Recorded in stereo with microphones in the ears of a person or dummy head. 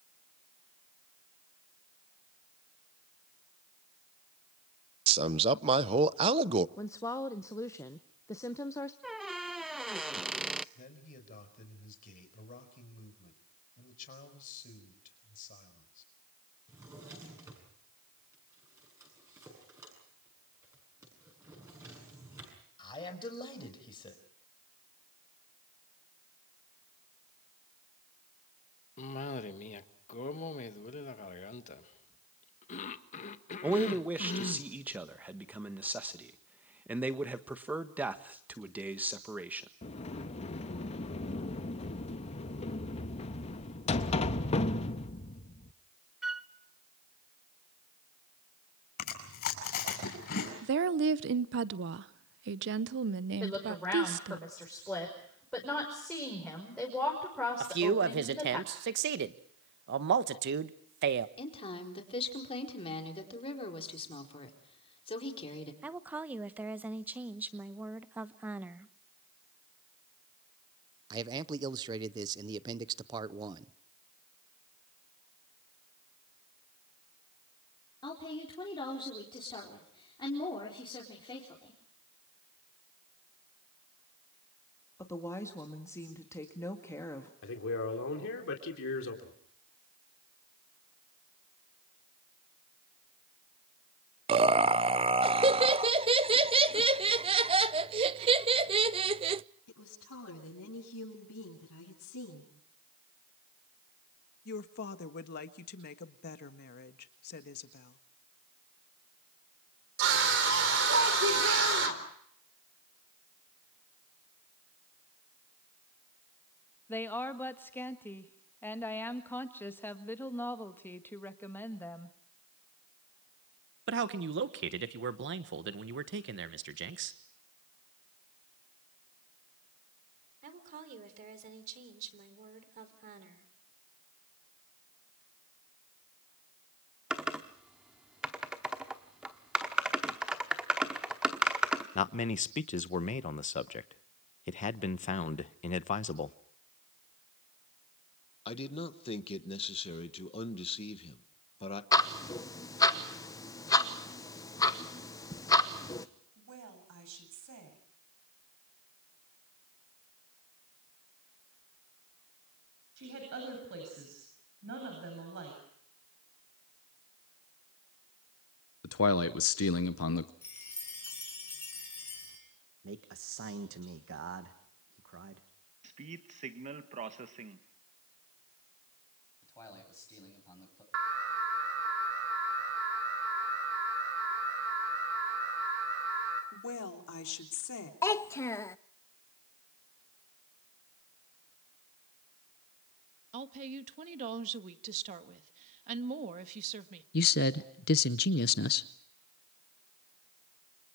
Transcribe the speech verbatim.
Sums up my whole allegory. When swallowed in solution, the symptoms are... Then he adopted in his gait a rocking movement, and the child was soothed and silenced. I am delighted, he said. Madre mía, cómo me duele la garganta. Only the wish to see each other had become a necessity, and they would have preferred death to a day's separation. There lived in Padua a gentleman named Baptista. They looked around for Mister Split, but not seeing him, they walked across the... A few of his attempts succeeded. A multitude failed. In time, the fish complained to Manu that the river was too small for it, so he carried it. I will call you if there is any change, my word of honor. I have amply illustrated this in the appendix to part one. I'll pay you twenty dollars a week to start with, and more if you serve me faithfully. But the wise woman seemed to take no care of... I think we are alone here, but keep your ears open. It was taller than any human being that I had seen. Your father would like you to make a better marriage, said Isabel. They are but scanty, and I am conscious have little novelty to recommend them. But how can you locate it if you were blindfolded when you were taken there, Mister Jenks? I will call you if there is any change, my word of honor. Not many speeches were made on the subject. It had been found inadvisable. I did not think it necessary to undeceive him, but I... Well, I should say. She had other places, none of them alike. The twilight was stealing upon the... Make a sign to me, God, he cried. Speed signal processing. The twilight was stealing upon the... Well, I should say. Enter. I'll pay you twenty dollars a week to start with, and more if you serve me. You said disingenuousness.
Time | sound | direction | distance
5.1 | a man speaking | 30° right (ahead or behind) | 0.7 m
6.8 | a woman speaking | 15° left (ahead or behind) | 0.9 m
9.0 | a squeak | centre (ahead or behind) | 0.6 m
10.8 | a man speaking | 50° left (ahead or behind) | 4.5 m
16.7 | a drawer | 20° right (ahead or behind) | 7.5 m
22.8 | a man speaking | 30° left (ahead or behind) | 5 m
29.0 | a cough | 40° left (ahead or behind) | 1.7 m
33.6 | a man speaking | 10° right (ahead or behind) | 1.7 m
39.8 | a sliding door | 25° left (ahead or behind) | 0.7 m
46.2 | a flute | 5° right (ahead or behind) | 0.7 m
49.0 | chewing | 50° left (ahead or behind) | 6.5 m
50.6 | a woman speaking | 60° right (ahead or behind) | 0.8 m
53.4 | a woman speaking | 5° left (ahead or behind) | 5 m
57.6 | a man speaking | 65° right (ahead or behind) | 1.0 m
61.4 | a woman speaking | 35° left (ahead or behind) | 4.5 m
65.8 | a woman speaking | 10° right (ahead or behind) | 1.0 m
71.1 | a man speaking | 25° right (ahead or behind) | 0.8 m
78.0 | a woman speaking | 20° left (ahead or behind) | 4 m
85.0 | a woman speaking | 15° left (ahead or behind) | 1.9 m
87.4 | a man speaking | 75° left (ahead or behind) | 3 m
94.3 | laughter | 30° right (ahead or behind) | 0.5 m
99.7 | a woman speaking | 85° left | 7.5 m
104.5 | a woman speaking | 50° left (ahead or behind) | 1.6 m
110.0 | a scream | 65° right (ahead or behind) | 4.5 m
116.9 | a woman speaking | 10° left (ahead or behind) | 1.4 m
123.9 | a man speaking | 65° right (ahead or behind) | 1.4 m
130.4 | a woman speaking | 45° right (ahead or behind) | 3.5 m
137.1 | typing on a keyboard | 5° right (ahead or behind) | 1.2 m
141.9 | a man speaking | 35° left (ahead or behind) | 0.8 m
148.4 | a man speaking | 30° left (ahead or behind) | 1.5 m
151.9 | ticking | 15° left (ahead or behind) | 1.1 m
156.3 | a woman speaking | 80° right | 8.5 m
163.0 | a woman speaking | 60° right (ahead or behind) | 8.5 m
168.8 | a man speaking | 70° left (ahead or behind) | 0.8 m
170.4 | a chime | 10° left (ahead or behind) | 3 m
172.8 | a man speaking | 70° right (ahead or behind) | 1.6 m
175.8 | a man speaking | 40° right (ahead or behind) | 1.7 m
179.4 | a man speaking | 15° left (ahead or behind) | 9 m
180.9 | an alarm | 65° right (ahead or behind) | 3.5 m
186.5 | a woman speaking | 75° left (ahead or behind) | 3.5 m
188.0 | a child speaking | 20° left (ahead or behind) | 0.6 m
193.3 | a woman speaking | 40° right (ahead or behind) | 1.5 m
197.1 | a man speaking | 55° left (ahead or behind) | 0.7 m